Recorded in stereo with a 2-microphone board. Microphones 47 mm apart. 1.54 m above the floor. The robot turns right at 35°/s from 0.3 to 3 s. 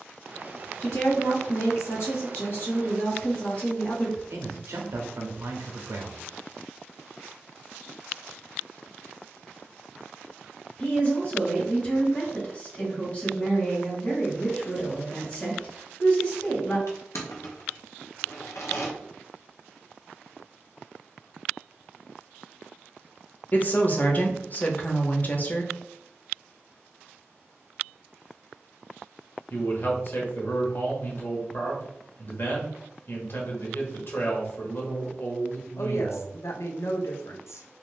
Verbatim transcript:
You dare not make such a suggestion without consulting the other... Amy, jumped up from behind her to the ground. He is also lately turned Methodist, in hopes of marrying a very rich widow of that sect, whose estate li... "It's so, Sergeant," said Colonel Winchester. He would help take the herd home, he told Carp, and then he intended to hit the trail for little old New York. Oh yes, that made no difference.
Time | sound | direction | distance
0.8 | a woman speaking | 75° left | 1.4 m
4.3 | a man speaking | 70° right (ahead or behind) | 0.6 m
10.8 | a woman speaking | 25° left (ahead or behind) | 1.4 m
16.9 | crushing | 75° left (ahead or behind) | 0.7 m
23.5 | a woman speaking | 40° left (ahead or behind) | 0.7 m
29.5 | a man speaking | 50° left (ahead or behind) | 1.0 m
35.8 | a woman speaking | 70° left (ahead or behind) | 0.5 m